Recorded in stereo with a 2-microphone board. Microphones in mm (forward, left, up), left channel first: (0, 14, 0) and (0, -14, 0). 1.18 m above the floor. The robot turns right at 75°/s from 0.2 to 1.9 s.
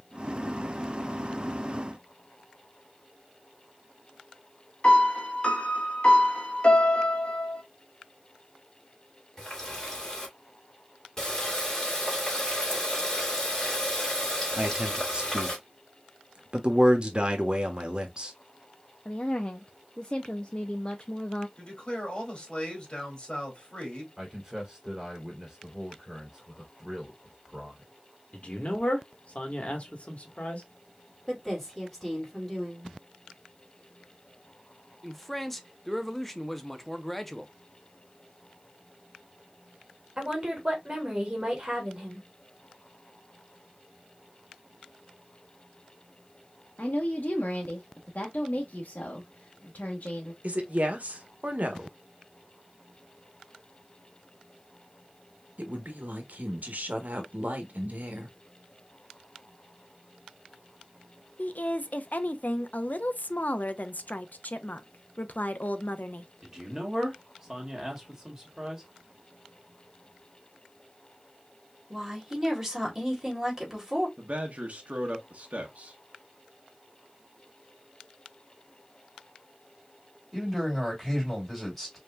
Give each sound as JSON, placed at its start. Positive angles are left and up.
{"t": 4.8, "sound": "a piano", "side_deg": 40, "distance_m": 1.0}
{"t": 9.4, "sound": "a running tap", "side_deg": 20, "distance_m": 2.5}
{"t": 14.6, "sound": "a man speaking", "side_deg": -35, "distance_m": 1.0}
{"t": 19.1, "sound": "a woman speaking", "side_deg": 35, "distance_m": 0.5}
{"t": 21.6, "sound": "a man speaking", "side_deg": 35, "distance_m": 2.0}
{"t": 24.2, "sound": "a man speaking", "side_deg": -20, "distance_m": 3.0}
{"t": 28.3, "sound": "a man speaking", "side_deg": 50, "distance_m": 1.4}
{"t": 31.3, "sound": "a woman speaking", "side_deg": 10, "distance_m": 2.5}
{"t": 35.0, "sound": "a man speaking", "side_deg": 5, "distance_m": 0.7}
{"t": 40.2, "sound": "a woman speaking", "side_deg": -30, "distance_m": 1.6}
{"t": 46.8, "sound": "a woman speaking", "side_deg": 80, "distance_m": 0.9}
{"t": 50.4, "sound": "a woman speaking", "side_deg": -65, "distance_m": 1.0}
{"t": 55.6, "sound": "a woman speaking", "side_deg": -75, "distance_m": 1.0}
{"t": 61.4, "sound": "a woman speaking", "side_deg": 75, "distance_m": 0.6}
{"t": 66.4, "sound": "a man speaking", "side_deg": -15, "distance_m": 1.7}
{"t": 71.9, "sound": "a woman speaking", "side_deg": -10, "distance_m": 2.0}
{"t": 74.2, "sound": "a man speaking", "side_deg": -55, "distance_m": 0.9}
{"t": 80.3, "sound": "a man speaking", "side_deg": 0, "distance_m": 3.0}